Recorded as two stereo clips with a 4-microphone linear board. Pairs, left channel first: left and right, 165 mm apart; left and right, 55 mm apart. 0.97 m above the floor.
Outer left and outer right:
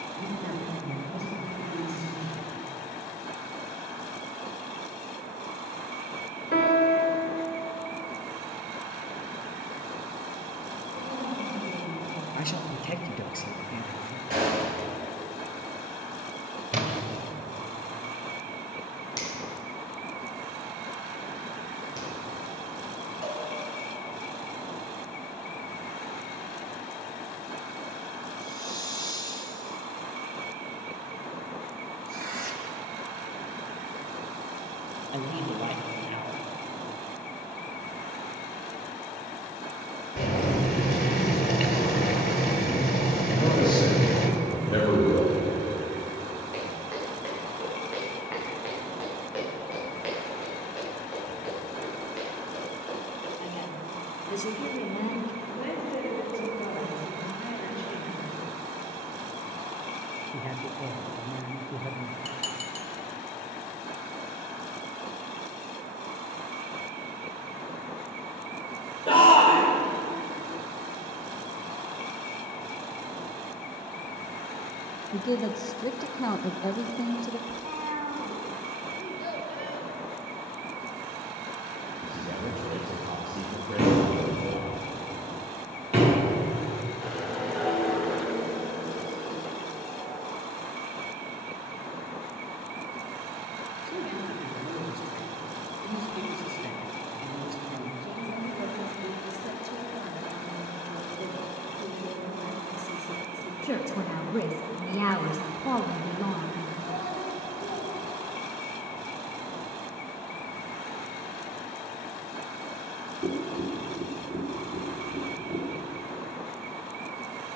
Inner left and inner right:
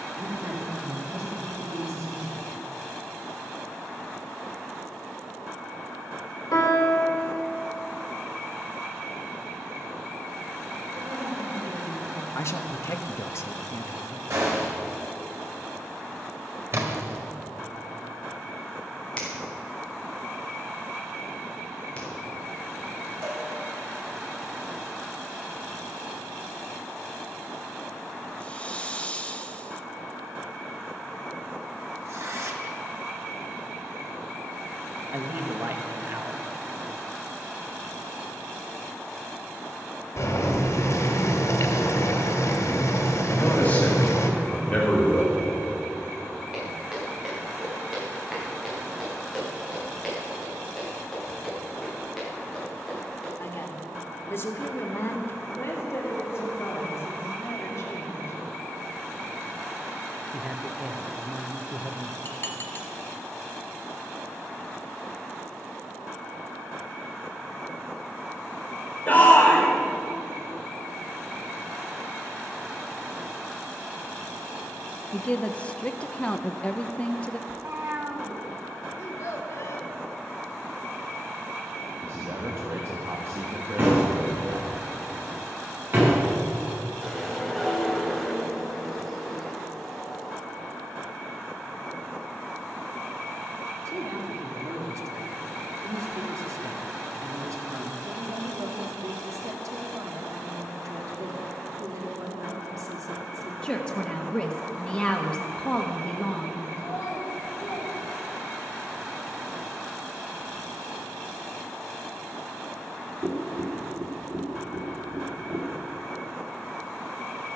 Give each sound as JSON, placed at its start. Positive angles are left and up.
{"t": 0.2, "sound": "a woman speaking", "side_deg": -75, "distance_m": 2.5}
{"t": 6.5, "sound": "a piano", "side_deg": 85, "distance_m": 3.0}
{"t": 10.9, "sound": "a woman speaking", "side_deg": -80, "distance_m": 3.5}
{"t": 12.3, "sound": "a man speaking", "side_deg": 55, "distance_m": 1.0}
{"t": 14.3, "sound": "a gunshot", "side_deg": -60, "distance_m": 5.0}
{"t": 16.7, "sound": "a splash", "side_deg": -50, "distance_m": 2.0}
{"t": 19.2, "sound": "a finger snap", "side_deg": 25, "distance_m": 4.0}
{"t": 23.2, "sound": "a cowbell", "side_deg": -55, "distance_m": 2.5}
{"t": 28.4, "sound": "a hiss", "side_deg": 25, "distance_m": 0.8}
{"t": 32.0, "sound": "tearing paper", "side_deg": -60, "distance_m": 1.7}
{"t": 35.1, "sound": "a man speaking", "side_deg": -45, "distance_m": 1.3}
{"t": 40.2, "sound": "boiling", "side_deg": 70, "distance_m": 2.0}
{"t": 43.3, "sound": "a man speaking", "side_deg": 25, "distance_m": 4.5}
{"t": 46.5, "sound": "footsteps", "side_deg": -15, "distance_m": 6.5}
{"t": 53.4, "sound": "a woman speaking", "side_deg": 45, "distance_m": 1.4}
{"t": 55.4, "sound": "a woman speaking", "side_deg": 60, "distance_m": 3.0}
{"t": 60.3, "sound": "a man speaking", "side_deg": -15, "distance_m": 0.6}
{"t": 62.2, "sound": "dishes clattering", "side_deg": 40, "distance_m": 1.0}
{"t": 69.1, "sound": "a shout", "side_deg": 30, "distance_m": 4.0}
{"t": 75.1, "sound": "a woman speaking", "side_deg": 20, "distance_m": 0.6}
{"t": 77.5, "sound": "a cat meowing", "side_deg": -50, "distance_m": 1.7}
{"t": 79.0, "sound": "a child speaking", "side_deg": 60, "distance_m": 1.6}
{"t": 82.0, "sound": "a man speaking", "side_deg": -50, "distance_m": 1.5}
{"t": 83.8, "sound": "a door slam", "side_deg": -40, "distance_m": 6.0}
{"t": 87.0, "sound": "a whoosh", "side_deg": 0, "distance_m": 2.0}
{"t": 93.8, "sound": "a man speaking", "side_deg": -65, "distance_m": 1.7}
{"t": 98.0, "sound": "a woman speaking", "side_deg": -85, "distance_m": 1.7}
{"t": 103.6, "sound": "a woman speaking", "side_deg": 15, "distance_m": 1.1}
{"t": 106.8, "sound": "a child speaking", "side_deg": 55, "distance_m": 2.5}
{"t": 113.2, "sound": "tapping", "side_deg": -55, "distance_m": 2.5}